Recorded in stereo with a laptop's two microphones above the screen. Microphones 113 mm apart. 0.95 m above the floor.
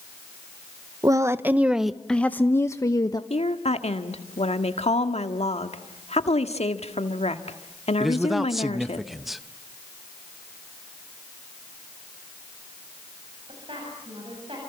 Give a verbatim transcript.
Well, at any rate, I have some news for you. The Here I end what I may call my log, happily saved from the wreck, and I resume my narrative. It is without significance.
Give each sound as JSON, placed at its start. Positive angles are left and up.
{"t": 1.0, "sound": "a woman speaking", "side_deg": -30, "distance_m": 0.9}
{"t": 3.3, "sound": "a woman speaking", "side_deg": 70, "distance_m": 1.8}
{"t": 8.0, "sound": "a man speaking", "side_deg": 0, "distance_m": 0.7}
{"t": 13.5, "sound": "a woman speaking", "side_deg": -50, "distance_m": 7.5}